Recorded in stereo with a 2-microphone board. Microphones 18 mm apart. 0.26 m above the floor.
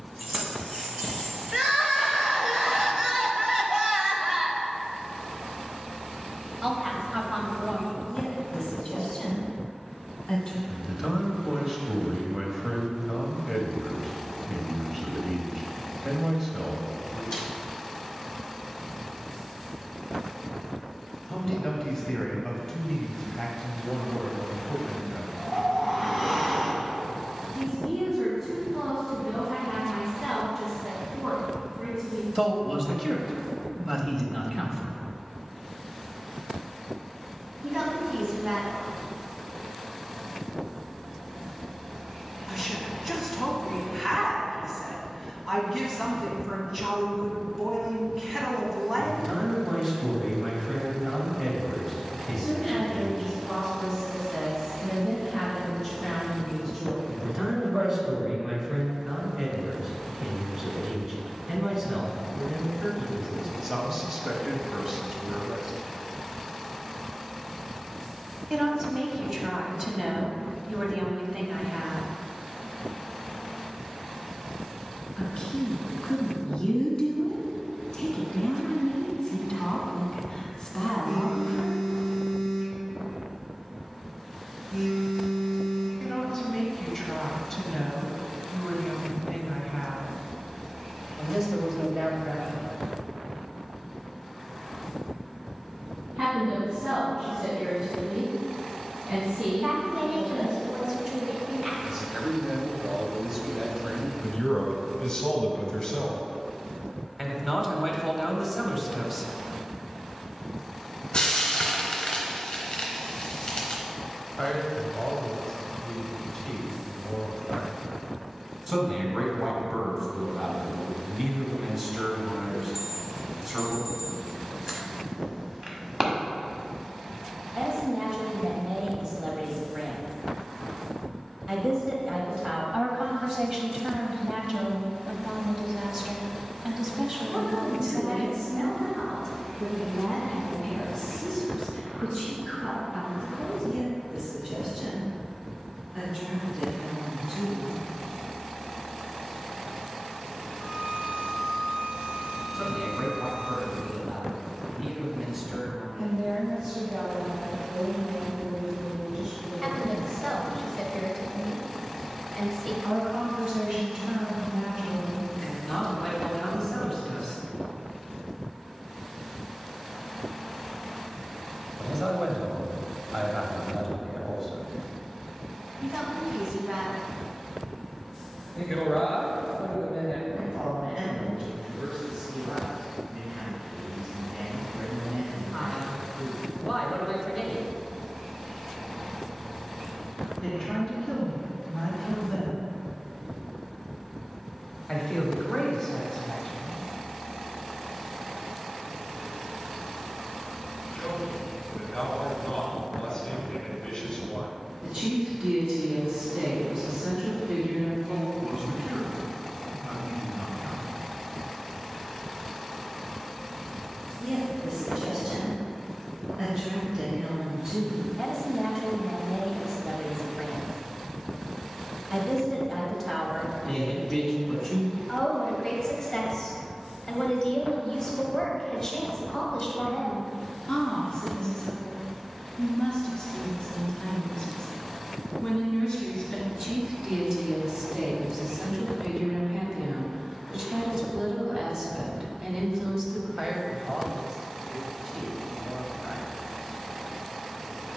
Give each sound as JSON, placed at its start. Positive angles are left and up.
{"t": 0.2, "sound": "keys jangling", "side_deg": -40, "distance_m": 1.4}
{"t": 1.5, "sound": "crying", "side_deg": -20, "distance_m": 0.7}
{"t": 6.6, "sound": "a woman speaking", "side_deg": -20, "distance_m": 1.2}
{"t": 8.1, "sound": "a woman speaking", "side_deg": 35, "distance_m": 1.8}
{"t": 10.7, "sound": "a man speaking", "side_deg": -20, "distance_m": 1.0}
{"t": 17.3, "sound": "a snare drum", "side_deg": 10, "distance_m": 1.7}
{"t": 21.3, "sound": "a man speaking", "side_deg": 20, "distance_m": 1.3}
{"t": 25.4, "sound": "a whoosh", "side_deg": -15, "distance_m": 1.3}
{"t": 27.6, "sound": "a woman speaking", "side_deg": -15, "distance_m": 1.6}
{"t": 32.4, "sound": "a man speaking", "side_deg": -15, "distance_m": 0.9}
{"t": 37.6, "sound": "a woman speaking", "side_deg": -50, "distance_m": 2.5}
{"t": 42.5, "sound": "a woman speaking", "side_deg": -10, "distance_m": 1.5}
{"t": 49.0, "sound": "a man speaking", "side_deg": -15, "distance_m": 1.4}
{"t": 52.4, "sound": "a woman speaking", "side_deg": -5, "distance_m": 1.9}
{"t": 57.1, "sound": "a man speaking", "side_deg": -30, "distance_m": 1.8}
{"t": 63.6, "sound": "a man speaking", "side_deg": -25, "distance_m": 1.1}
{"t": 68.5, "sound": "a woman speaking", "side_deg": -30, "distance_m": 1.2}
{"t": 75.2, "sound": "a woman speaking", "side_deg": 40, "distance_m": 2.0}
{"t": 81.0, "sound": "a phone buzzing", "side_deg": -35, "distance_m": 2.0}
{"t": 86.0, "sound": "a woman speaking", "side_deg": 20, "distance_m": 1.2}
{"t": 91.2, "sound": "a man speaking", "side_deg": -25, "distance_m": 1.2}
{"t": 96.2, "sound": "a woman speaking", "side_deg": -60, "distance_m": 2.0}
{"t": 99.6, "sound": "a woman speaking", "side_deg": -50, "distance_m": 2.5}
{"t": 101.8, "sound": "a man speaking", "side_deg": -25, "distance_m": 1.2}
{"t": 104.2, "sound": "a man speaking", "side_deg": 35, "distance_m": 1.1}
{"t": 107.2, "sound": "a man speaking", "side_deg": -5, "distance_m": 1.1}
{"t": 111.1, "sound": "frying", "side_deg": 45, "distance_m": 2.0}
{"t": 114.4, "sound": "a man speaking", "side_deg": 25, "distance_m": 0.9}
{"t": 118.7, "sound": "a man speaking", "side_deg": -20, "distance_m": 1.9}
{"t": 122.8, "sound": "an alarm", "side_deg": -30, "distance_m": 1.2}
{"t": 127.5, "sound": "a woman speaking", "side_deg": -30, "distance_m": 1.1}
{"t": 132.7, "sound": "a woman speaking", "side_deg": -35, "distance_m": 1.3}
{"t": 137.3, "sound": "a woman speaking", "side_deg": -25, "distance_m": 1.9}
{"t": 143.6, "sound": "a woman speaking", "side_deg": -35, "distance_m": 1.6}
{"t": 150.6, "sound": "a violin", "side_deg": -30, "distance_m": 1.3}
{"t": 152.5, "sound": "a man speaking", "side_deg": -20, "distance_m": 1.6}
{"t": 156.0, "sound": "a woman speaking", "side_deg": -50, "distance_m": 2.5}
{"t": 159.6, "sound": "a woman speaking", "side_deg": 10, "distance_m": 1.0}
{"t": 162.8, "sound": "a woman speaking", "side_deg": -60, "distance_m": 2.5}
{"t": 165.4, "sound": "a man speaking", "side_deg": -5, "distance_m": 2.0}
{"t": 171.8, "sound": "a man speaking", "side_deg": -10, "distance_m": 1.0}
{"t": 175.8, "sound": "a woman speaking", "side_deg": -55, "distance_m": 1.7}
{"t": 178.6, "sound": "a woman speaking", "side_deg": 15, "distance_m": 1.5}
{"t": 180.3, "sound": "a man speaking", "side_deg": -50, "distance_m": 1.8}
{"t": 185.5, "sound": "a man speaking", "side_deg": -5, "distance_m": 1.3}
{"t": 190.4, "sound": "a woman speaking", "side_deg": 0, "distance_m": 2.0}
{"t": 194.9, "sound": "a man speaking", "side_deg": 25, "distance_m": 1.2}
{"t": 200.9, "sound": "a man speaking", "side_deg": 30, "distance_m": 1.8}
{"t": 204.8, "sound": "a woman speaking", "side_deg": -55, "distance_m": 2.0}
{"t": 208.1, "sound": "a man speaking", "side_deg": -50, "distance_m": 2.5}
{"t": 214.2, "sound": "a woman speaking", "side_deg": -35, "distance_m": 2.5}
{"t": 218.2, "sound": "a woman speaking", "side_deg": -10, "distance_m": 1.1}
{"t": 223.7, "sound": "a man speaking", "side_deg": 0, "distance_m": 2.5}
{"t": 225.1, "sound": "a woman speaking", "side_deg": 25, "distance_m": 1.2}
{"t": 230.7, "sound": "a woman speaking", "side_deg": 40, "distance_m": 2.0}
{"t": 236.5, "sound": "a woman speaking", "side_deg": -35, "distance_m": 1.7}
{"t": 243.4, "sound": "a man speaking", "side_deg": -20, "distance_m": 1.0}